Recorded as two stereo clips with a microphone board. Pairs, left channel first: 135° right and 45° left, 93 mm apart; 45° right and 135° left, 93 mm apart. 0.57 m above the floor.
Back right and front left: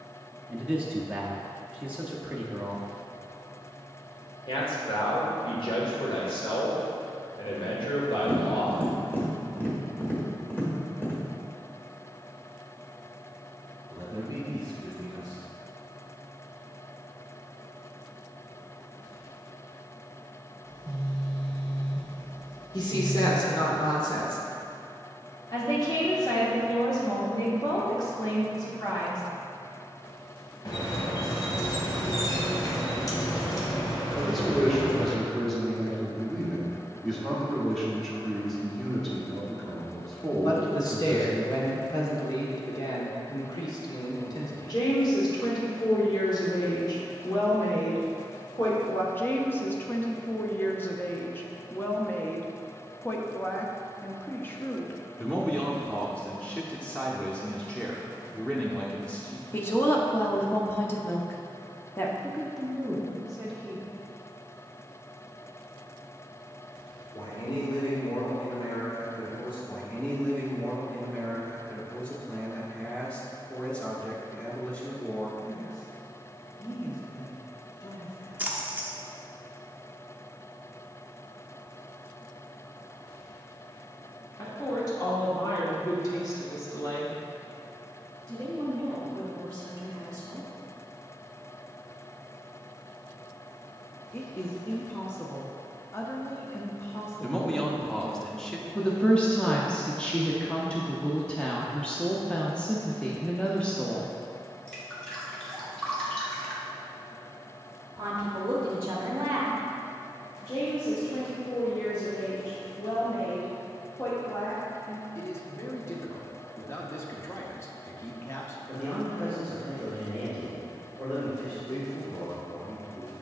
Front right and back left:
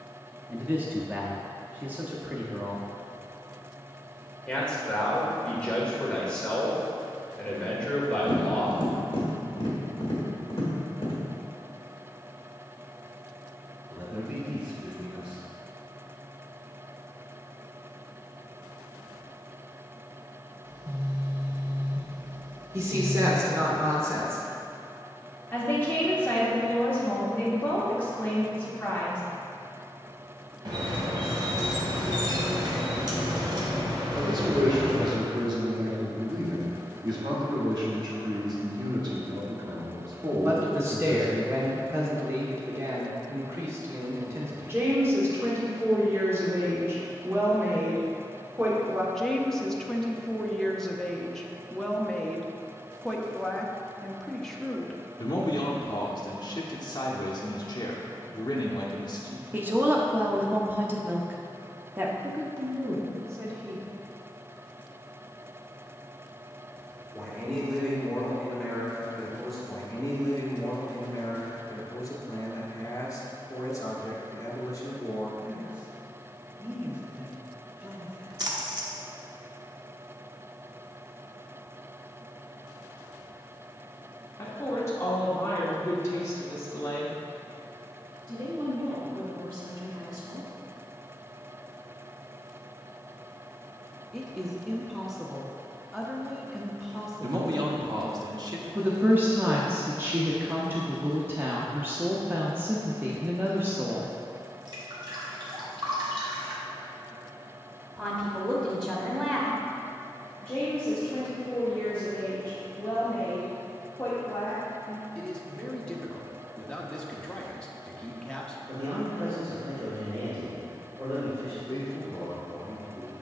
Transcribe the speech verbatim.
And it is too bad. She is such a pretty girl. Canst thou be judge for thyself, and avenger of thy law? Let there be peace between us. He sees sense and not nonsense. As they came in sight of Flora's home, they both exclaimed in surprise. Now, this relation has arisen in a believing. Is not the relation which creates the unity of the complex whole. Up to the stair, when presently it began increased in intensity. James is twenty-four years of age, well made, quite black. James is twenty-four years of age, well made, quite black, and pretty shrewd. De Morbihan paused and shifted sideways in his chair, grinning like a mesquite. It's all up well with one pint of milk. That crooked Demure, said he. Why any living mortal in America could oppose why any living mortal in America could oppose a plan that has for its object the abolition of war. At court, all admired the good taste of this delay. Did anyone know what Lord Sundry had us for? It is impossible. Utterly impossible. De Morbihan paused and shifted. For the first time since she had come to the little town, her soul found sympathy in another soul. Fine people looked at each other and laughed. James is twenty-four years of age, well made, quite black. It is very difficult, without this contrivance, to keep caps. For the omnipresence of heterogeneity, or let me finish. Faithful God, why do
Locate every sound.
0.5 s a man speaking: 95° left, 0.6 m
4.5 s a man speaking: 125° right, 1.5 m
8.2 s tapping: 65° right, 1.7 m
13.9 s a man speaking: 75° left, 1.5 m
20.6 s a phone buzzing: 95° left, 1.7 m
22.7 s a woman speaking: 170° right, 1.2 m
25.5 s a woman speaking: 110° right, 1.5 m
30.6 s a squeak: 175° left, 1.2 m
34.2 s a man speaking: 135° left, 1.6 m
40.4 s a man speaking: 170° right, 1.2 m
44.7 s a woman speaking: 165° right, 1.1 m
49.1 s a woman speaking: 125° right, 0.6 m
55.2 s a man speaking: 65° right, 0.9 m
59.5 s a woman speaking: 175° right, 0.7 m
62.2 s a woman speaking: 130° left, 1.0 m
67.1 s a man speaking: 135° right, 1.2 m
69.7 s a man speaking: 65° right, 1.2 m
75.4 s a man speaking: 150° right, 1.0 m
78.4 s a splash: 110° left, 0.7 m
84.4 s a woman speaking: 95° right, 1.1 m
88.3 s a woman speaking: 95° left, 1.9 m
94.1 s a woman speaking: 140° right, 0.6 m
97.2 s a man speaking: 145° left, 0.9 m
98.8 s a woman speaking: 165° left, 0.6 m
104.7 s dripping: 145° left, 1.5 m
108.0 s a woman speaking: 65° left, 1.0 m
110.4 s a woman speaking: 110° right, 1.1 m
115.2 s a man speaking: 115° right, 0.7 m
118.7 s a man speaking: 165° left, 1.4 m
121.7 s a man speaking: 90° right, 1.1 m